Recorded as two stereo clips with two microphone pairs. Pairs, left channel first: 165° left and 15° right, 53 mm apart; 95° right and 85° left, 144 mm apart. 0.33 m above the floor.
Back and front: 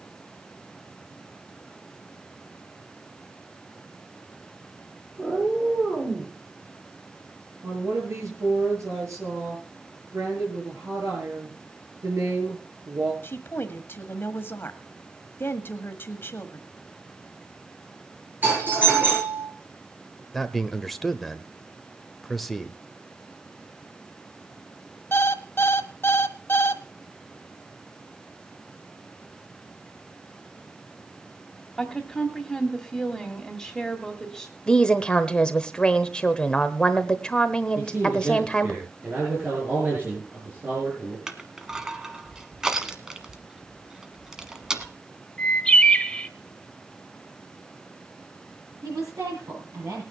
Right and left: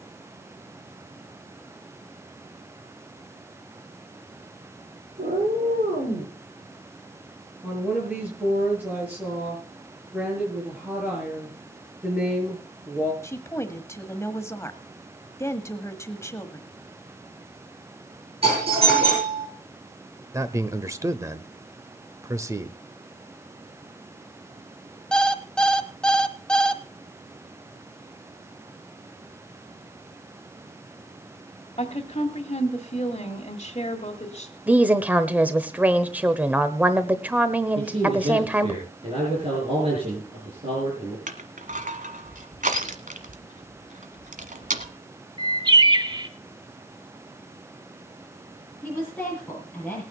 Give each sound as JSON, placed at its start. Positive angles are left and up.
{"t": 5.2, "sound": "a cat meowing", "azimuth_deg": 65, "distance_m": 7.0}
{"t": 7.6, "sound": "a woman speaking", "azimuth_deg": 5, "distance_m": 7.0}
{"t": 13.2, "sound": "a woman speaking", "azimuth_deg": -165, "distance_m": 1.4}
{"t": 18.4, "sound": "a doorbell", "azimuth_deg": 35, "distance_m": 8.5}
{"t": 20.3, "sound": "a man speaking", "azimuth_deg": 80, "distance_m": 0.9}
{"t": 25.1, "sound": "an alarm clock", "azimuth_deg": 180, "distance_m": 0.9}
{"t": 31.8, "sound": "a woman speaking", "azimuth_deg": -105, "distance_m": 1.8}
{"t": 34.7, "sound": "a woman speaking", "azimuth_deg": 135, "distance_m": 1.0}
{"t": 37.8, "sound": "a man speaking", "azimuth_deg": 40, "distance_m": 5.5}
{"t": 41.3, "sound": "crushing", "azimuth_deg": 65, "distance_m": 1.2}
{"t": 45.4, "sound": "a bird", "azimuth_deg": 110, "distance_m": 1.0}
{"t": 48.8, "sound": "a woman speaking", "azimuth_deg": -10, "distance_m": 5.5}